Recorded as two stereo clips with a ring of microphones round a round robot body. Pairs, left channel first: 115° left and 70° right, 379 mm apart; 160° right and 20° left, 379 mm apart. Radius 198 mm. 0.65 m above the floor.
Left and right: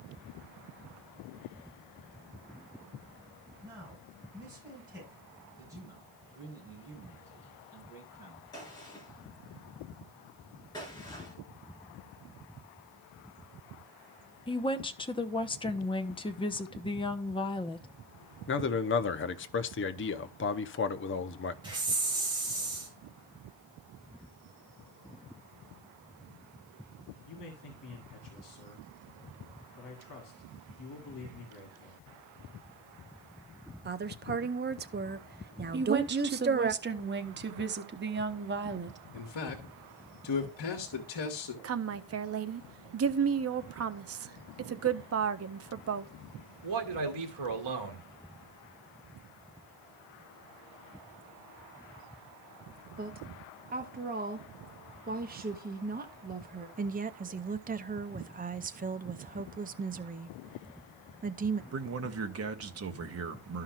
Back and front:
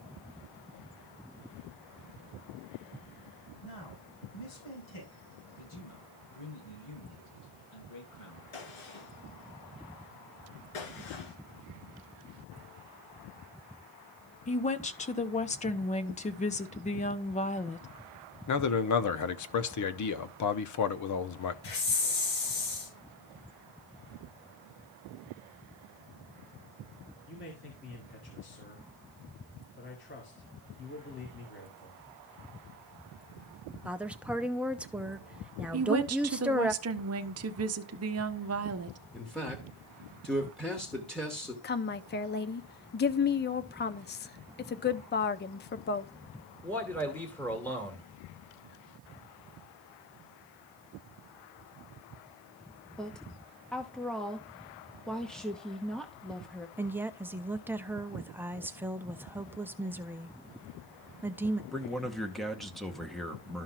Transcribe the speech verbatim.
Now, useful tip. The Duke brilliantly illuminated and great crown. He went to the western wing to visit the young Violet. Now that another had expressed the idea, Bobby fought it with all his might. You may think me impetuous, sir, but I trust you will believe me grateful. Father's parting words were, now he don't went you to stir the western wing to visit the young Violet. In fact, to have passed the tests of... Come, my fair lady, give me your promise. It's a good bargain for both. Why did I leave her alone? But, after all, why should he not love her? And yet, as he looked at her with eyes filled with hopeless misery, a demon... Bring one of your gadgets over here, Mercy.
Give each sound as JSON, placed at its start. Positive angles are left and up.
{"t": 3.6, "sound": "a man speaking", "azimuth_deg": -145, "distance_m": 6.5}
{"t": 5.5, "sound": "a man speaking", "azimuth_deg": -150, "distance_m": 6.5}
{"t": 8.5, "sound": "a gunshot", "azimuth_deg": -165, "distance_m": 3.0}
{"t": 14.5, "sound": "a woman speaking", "azimuth_deg": 165, "distance_m": 0.8}
{"t": 18.5, "sound": "a man speaking", "azimuth_deg": 165, "distance_m": 0.8}
{"t": 21.6, "sound": "a hiss", "azimuth_deg": -145, "distance_m": 5.0}
{"t": 27.3, "sound": "a man speaking", "azimuth_deg": 145, "distance_m": 2.0}
{"t": 33.9, "sound": "a woman speaking", "azimuth_deg": -60, "distance_m": 0.6}
{"t": 35.7, "sound": "a woman speaking", "azimuth_deg": -15, "distance_m": 0.8}
{"t": 39.1, "sound": "a man speaking", "azimuth_deg": 115, "distance_m": 1.4}
{"t": 41.6, "sound": "a woman speaking", "azimuth_deg": -105, "distance_m": 0.6}
{"t": 46.6, "sound": "a man speaking", "azimuth_deg": -75, "distance_m": 2.0}
{"t": 53.0, "sound": "a woman speaking", "azimuth_deg": -70, "distance_m": 0.9}
{"t": 56.8, "sound": "a woman speaking", "azimuth_deg": -55, "distance_m": 0.6}
{"t": 61.7, "sound": "a man speaking", "azimuth_deg": -70, "distance_m": 0.9}